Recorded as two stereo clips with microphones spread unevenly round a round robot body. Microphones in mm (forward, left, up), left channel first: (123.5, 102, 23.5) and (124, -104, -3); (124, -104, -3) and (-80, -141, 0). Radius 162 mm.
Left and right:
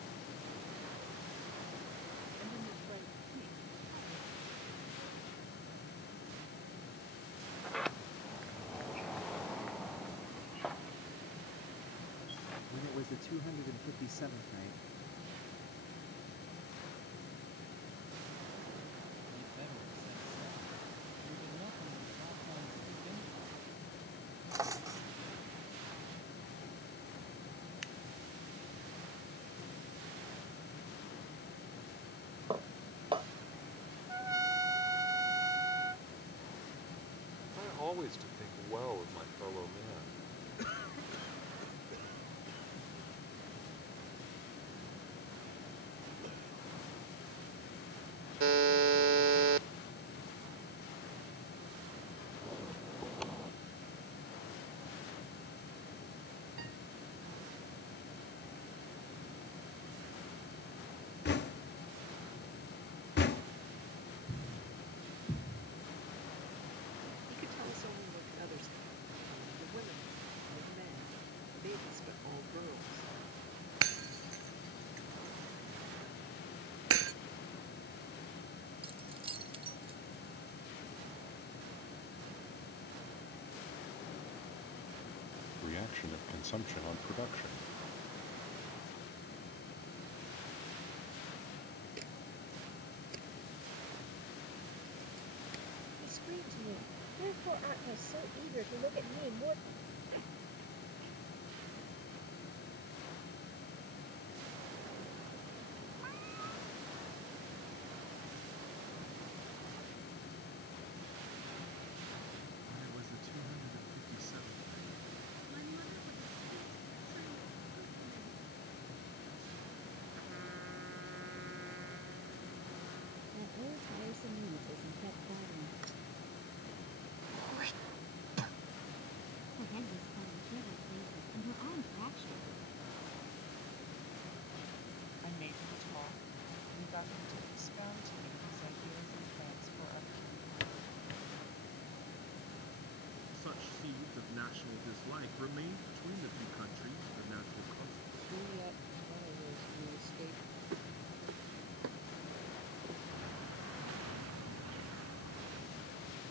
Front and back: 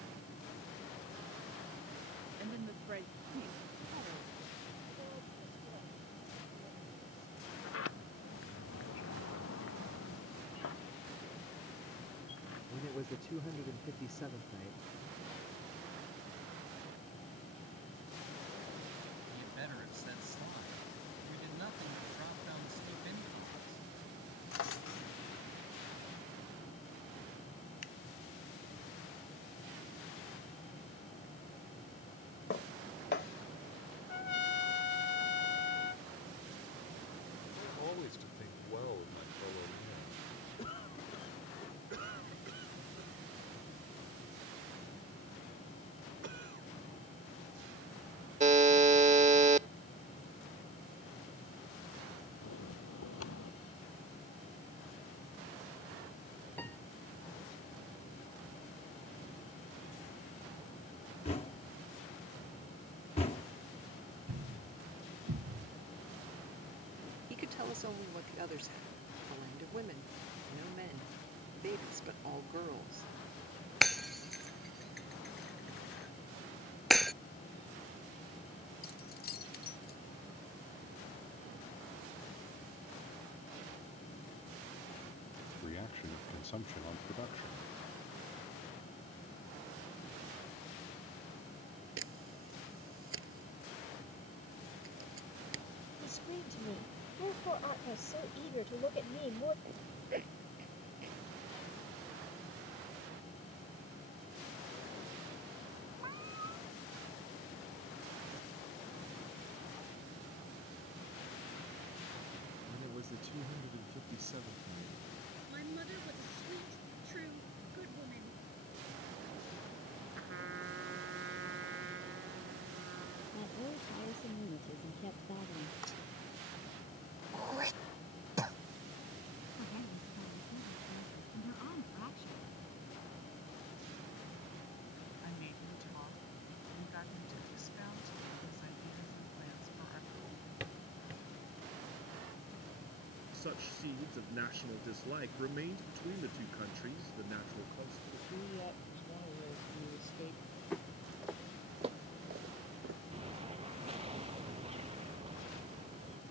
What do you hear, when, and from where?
2.4 s a woman speaking: 165° right; by 7.5 s 115° right
7.6 s a sliding door: 5° left
12.7 s a man speaking: 100° left
19.3 s a man speaking: 160° right
24.5 s a drawer: 15° right
27.8 s scissors: 10° right
32.5 s dishes clattering: 25° right
34.1 s a trumpet: 20° right
37.6 s a man speaking: 5° right
40.6 s a cough: 70° left
41.9 s a cough: 145° right
48.4 s a buzzer: 115° right
52.4 s a bell: 5° left
56.6 s a piano: 70° right
61.2 s knocking: 65° left
64.3 s a thud: 165° left
67.3 s a woman speaking: 130° right
73.8 s breaking glass: 80° right
78.8 s keys jangling: 30° right
85.6 s a man speaking: 45° left
92.0 s a camera shutter: 155° right
96.0 s a woman speaking: 45° right
99.7 s a zipper: 125° right
106.0 s a cat meowing: 100° right
112.7 s a man speaking: 110° right
115.5 s a woman speaking: 135° right
120.2 s a trumpet: 150° right
123.3 s a woman speaking: 45° right
125.8 s a rattle: 60° right
127.3 s throat clearing: 95° right
129.6 s a woman speaking: 30° left
135.2 s a woman speaking: 35° left
140.1 s a drawer: 110° left
143.3 s a man speaking: 130° right
148.3 s a woman speaking: 45° right
150.7 s footsteps: 75° right; by 153.0 s 165° right
153.1 s an explosion: 110° right